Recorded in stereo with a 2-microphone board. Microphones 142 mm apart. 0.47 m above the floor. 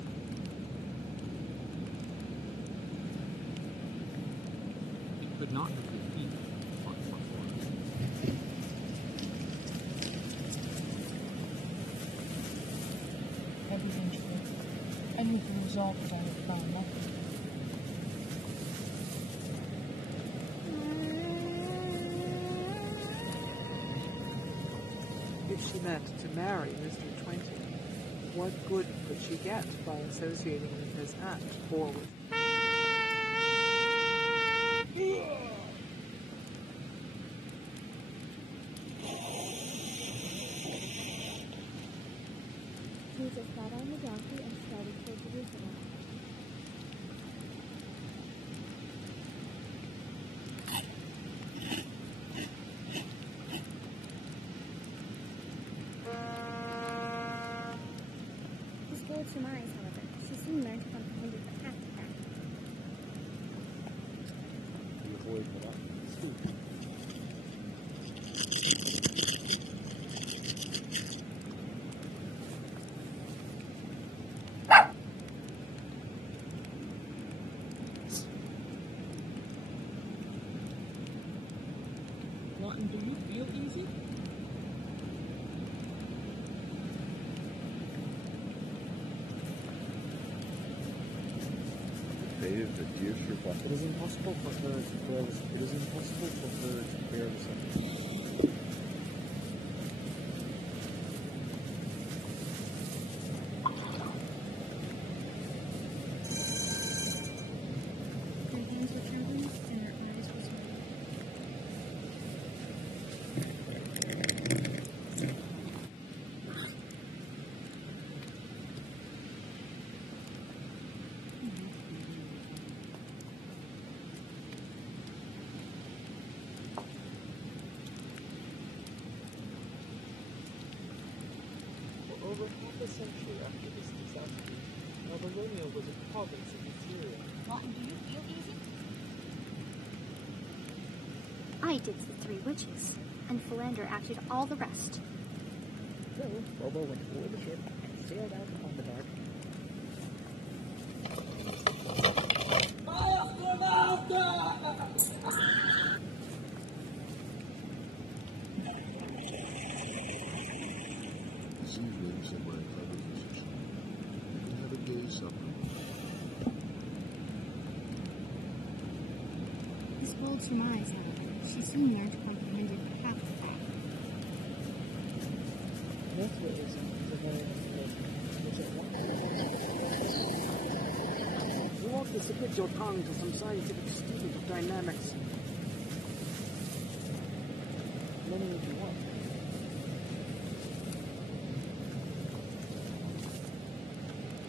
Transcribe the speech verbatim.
But not with your feet on the front floor. Evidently. And with the result that I have found nothing. If she meant to marry Mister Twenty, what good could she get by associating with his aunt or with Jesus got on the donkey and started for Jerusalem. His bold surmise, however, she soon learned to comprehend it but half the fact. You avoid what I speak. Lawton, do you feel easy? It is impossible for her to bear this. It is impossible for her to bear this. Her hands were trembling and her eyes were swollen. Over half a century after this disaster, Babylonia was a province of Assyria. Lawton, do you feel easy? I did the three witches, and Philander acted all the rest. So, Bobo went aboard the ship and sailed out on the dark. Somewhere in clever position. You can have a gay supper. This bold surmise, however, she soon learned to comprehend it but half the fact. That's what is the very You ought to submit your tongue to some scientific student of dynamics. Many of you want.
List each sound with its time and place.
5.2 s a man speaking: 40° right (ahead or behind)
7.9 s running footsteps: 70° right (ahead or behind); by 13.1 s 60° right (ahead or behind)
13.7 s a woman speaking: 55° left (ahead or behind)
20.6 s singing: 20° left (ahead or behind)
25.5 s a woman speaking: 15° left (ahead or behind)
32.3 s a trumpet: 5° right (ahead or behind)
34.9 s a scream: 50° right (ahead or behind)
38.8 s tape being pulled: 55° right (ahead or behind)
43.1 s a woman speaking: 15° right (ahead or behind)
50.6 s chewing: 80° right
56.0 s a violin: 15° left (ahead or behind)
58.9 s a woman speaking: 15° right (ahead or behind)
65.0 s a man speaking: 30° right (ahead or behind)
66.4 s tape being pulled: 60° left (ahead or behind)
74.7 s a dog barking: 15° right (ahead or behind)
78.1 s a whoosh: 30° left (ahead or behind)
82.6 s a woman speaking: 40° right (ahead or behind)
92.1 s a man speaking: 10° right (ahead or behind)
93.6 s a man speaking: 25° right (ahead or behind)
95.5 s a man speaking: 25° right (ahead or behind)
97.8 s a drawer: 45° right (ahead or behind)
103.7 s a splash: 40° left (ahead or behind)
106.2 s a bell: 25° right (ahead or behind)
108.5 s a woman speaking: 75° right (ahead or behind)
113.4 s dripping: 85° left
116.4 s a sliding door: 30° right (ahead or behind)
121.4 s a woman speaking: 60° right (ahead or behind)
126.8 s a thud: 20° right (ahead or behind)
132.1 s a woman speaking: 55° right (ahead or behind)
137.5 s a woman speaking: 40° right (ahead or behind)
141.6 s a woman speaking: 10° right (ahead or behind)
146.2 s a man speaking: 15° left (ahead or behind)
151.1 s a rattle: 50° left (ahead or behind)
152.9 s a scream: 40° right (ahead or behind)
155.0 s a dropped coin: 15° right (ahead or behind)
158.6 s a toilet flushing: 65° right (ahead or behind)
161.6 s a man speaking: 35° left (ahead or behind)
165.6 s a drawer: 50° left (ahead or behind)
170.0 s a woman speaking: 80° left
176.1 s a woman speaking: 65° right (ahead or behind)
178.9 s a bird: 90° left
181.8 s a man speaking: 10° left (ahead or behind)
188.2 s a man speaking: 45° right (ahead or behind)